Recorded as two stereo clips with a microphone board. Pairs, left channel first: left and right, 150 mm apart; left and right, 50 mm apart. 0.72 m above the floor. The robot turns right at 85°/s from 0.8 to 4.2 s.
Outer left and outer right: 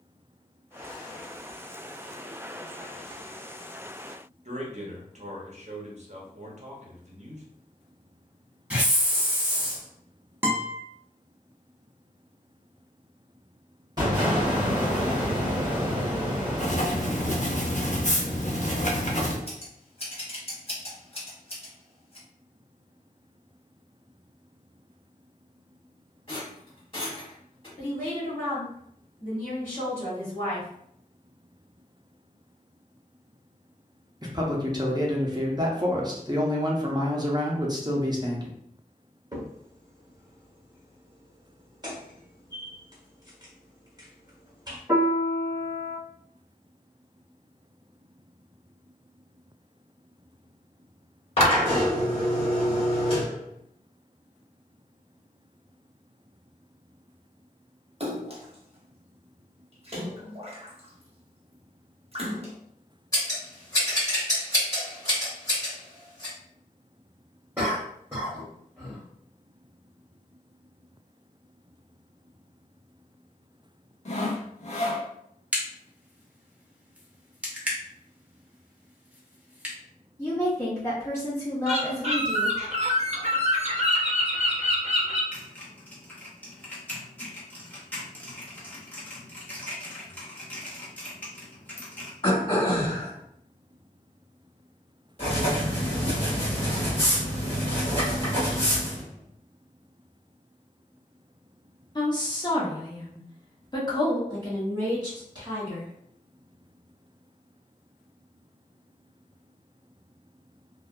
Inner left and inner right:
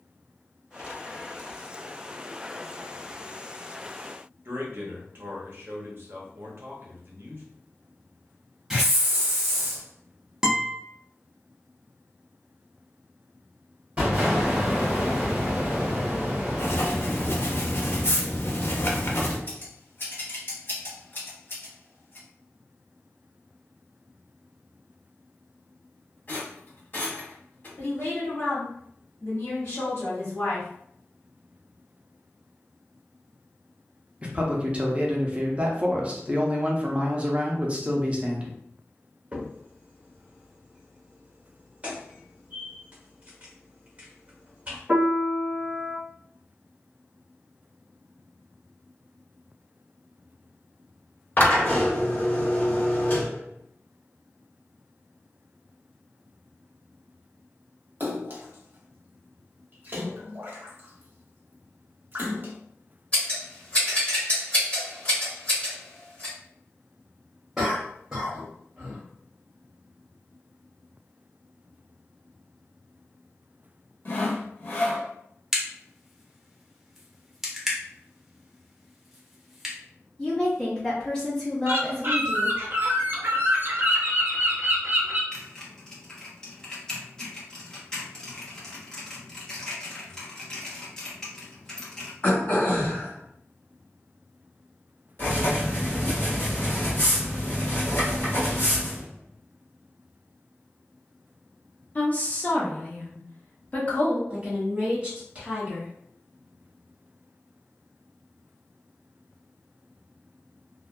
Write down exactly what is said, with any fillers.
During dinner, Tarka showed himself more talkative than usual. But he laid it around the nearing shoulder of his wife. If public utility had interfered, that forest, the only one for miles around, would still be standing. You may think that persons who love as we do How sorry I am, but cold like an enraged tiger.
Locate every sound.
4.5 s a man speaking: 50° right (ahead or behind), 0.8 m
8.7 s a hiss: 10° right (ahead or behind), 1.1 m
10.4 s a guitar: 15° right (ahead or behind), 0.6 m
14.0 s an explosion: 25° right (ahead or behind), 1.3 m
16.6 s writing: 55° left (ahead or behind), 0.5 m
19.5 s scissors: 40° left (ahead or behind), 0.7 m
26.3 s a rattle: 40° left (ahead or behind), 1.5 m
27.8 s a woman speaking: 55° left (ahead or behind), 1.3 m
34.2 s a man speaking: 25° right (ahead or behind), 0.6 m
39.3 s a crack: 25° right (ahead or behind), 0.9 m
44.9 s a piano: 15° right (ahead or behind), 1.3 m
51.4 s a drill: 40° left (ahead or behind), 1.3 m
58.0 s a splash: 45° right (ahead or behind), 0.6 m
63.1 s scissors: 25° left (ahead or behind), 1.5 m
67.6 s a cough: 10° right (ahead or behind), 0.8 m
74.0 s sawing: 50° left (ahead or behind), 0.6 m
75.5 s a crack: 10° right (ahead or behind), 0.6 m
80.2 s a woman speaking: 20° left (ahead or behind), 1.1 m
81.7 s a bird: 50° right (ahead or behind), 0.5 m
85.3 s typing on a keyboard: 10° left (ahead or behind), 0.8 m
92.2 s throat clearing: 35° left (ahead or behind), 1.5 m
95.2 s writing: 40° left (ahead or behind), 1.4 m
102.0 s a woman speaking: 30° left (ahead or behind), 0.6 m
104.3 s a woman speaking: 30° right (ahead or behind), 1.5 m